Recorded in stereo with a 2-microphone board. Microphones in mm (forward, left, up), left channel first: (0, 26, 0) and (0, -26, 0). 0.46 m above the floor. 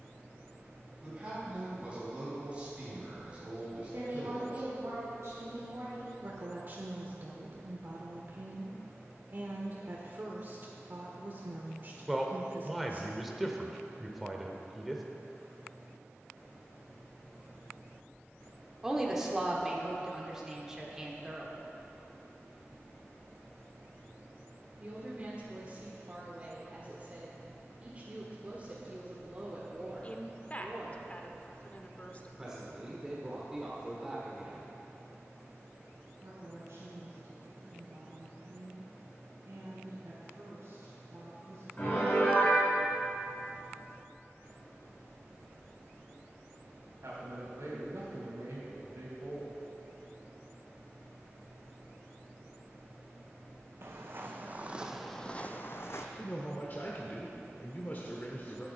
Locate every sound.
1.0 s a man speaking: 25° right (ahead or behind), 4.5 m
3.8 s a woman speaking: 70° right (ahead or behind), 3.5 m
6.2 s a woman speaking: 45° right (ahead or behind), 1.1 m
12.1 s a man speaking: 5° right (ahead or behind), 1.2 m
18.8 s a woman speaking: 10° right (ahead or behind), 1.4 m
24.8 s a woman speaking: 30° right (ahead or behind), 1.4 m
30.0 s a woman speaking: 30° left (ahead or behind), 1.0 m
32.4 s a man speaking: 10° right (ahead or behind), 1.5 m
36.2 s a woman speaking: 60° right (ahead or behind), 3.5 m
41.8 s a piano: 30° left (ahead or behind), 4 m
47.0 s a man speaking: 70° right (ahead or behind), 3.5 m
53.8 s footsteps: 50° right (ahead or behind), 1.6 m; by 56.1 s 60° left (ahead or behind), 1.2 m
56.2 s a man speaking: 40° left (ahead or behind), 1.1 m